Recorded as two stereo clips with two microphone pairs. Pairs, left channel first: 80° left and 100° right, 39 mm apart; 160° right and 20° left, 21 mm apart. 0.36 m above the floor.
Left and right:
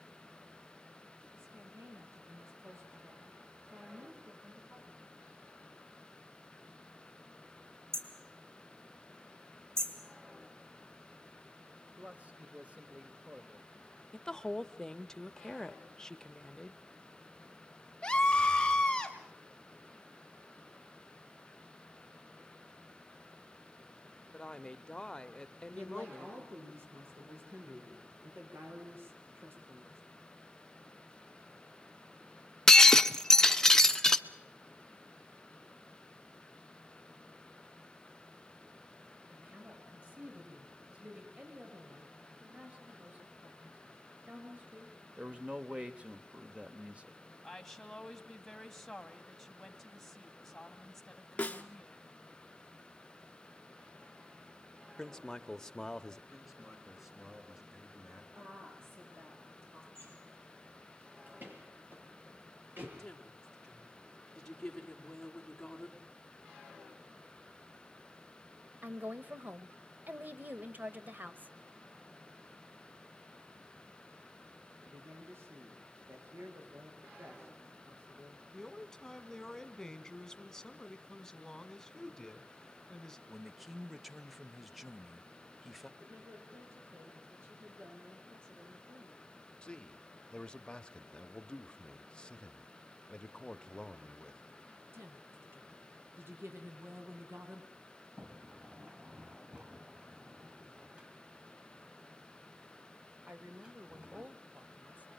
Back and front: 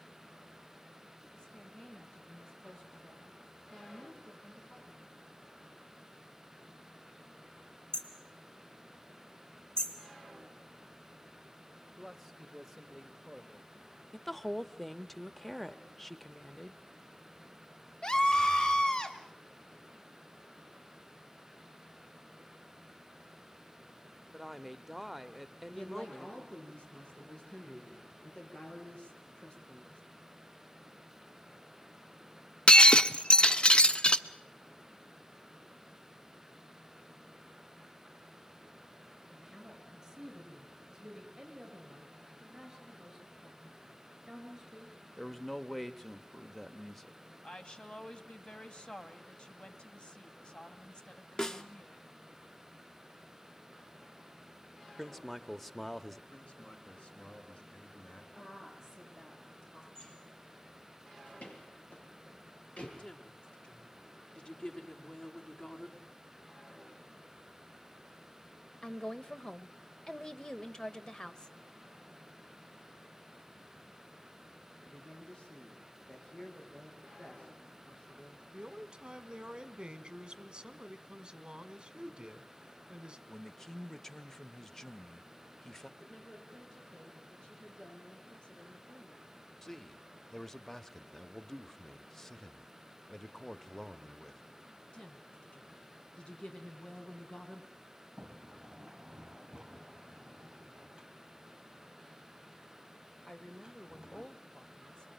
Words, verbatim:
Esquerdinha, as coisas que é muito importante fazer. It was simply horrible. Get the whole thing to a carrot, she commanded. But I may die at any and moment. Like all things must always continue with a guileless trustfulness. There was no way to improve that music. I shall always be very sorry that you went to the sea this autumn instead of being here. Prince Michael smiled his Prince Michael smiled his angry laughter. Ah, sit down. Tim, did you give it him well when you got it? I'm going from home and leave you in charge of the house. The only time they are in danger is when somebody comes along as you did. And is when the king returned from his journey, he felt... See, there is a basket that will do for me to sit in, and a cord to lower me with. Tim, did you give it him well when you got him? I remember when old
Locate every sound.
1.3 s a woman speaking: 100° right, 9 m
7.9 s hammering: 105° right, 4 m
12.0 s a man speaking: 65° right, 1.1 m
14.1 s a woman speaking: 135° left, 0.9 m
18.0 s a scream: 150° left, 2.5 m
24.3 s a woman speaking: 100° left, 0.9 m
25.7 s a man speaking: 115° right, 8 m
32.7 s breaking glass: 160° left, 0.8 m
39.3 s a woman speaking: 50° right, 7.5 m
45.2 s a man speaking: 85° right, 1.4 m
47.4 s a woman speaking: 165° left, 2 m
51.4 s a snare drum: 140° left, 1.4 m
55.0 s a man speaking: 135° left, 1.1 m
56.3 s a man speaking: 175° left, 5 m
58.4 s a woman speaking: 70° right, 10 m
60.0 s a bird: 105° right, 4.5 m
61.3 s a door slam: 135° right, 6.5 m
63.0 s a woman speaking: 160° left, 4 m
68.8 s a woman speaking: 115° right, 1.3 m
74.8 s a man speaking: 105° right, 5.5 m
78.5 s a man speaking: 5° left, 1.5 m
83.3 s a man speaking: straight behind, 0.8 m
86.0 s a woman speaking: 105° right, 9 m
89.6 s a man speaking: 140° left, 1.0 m
94.9 s a woman speaking: 115° right, 4.5 m
98.2 s a sliding door: 40° right, 3.5 m
103.3 s a woman speaking: 130° right, 1.4 m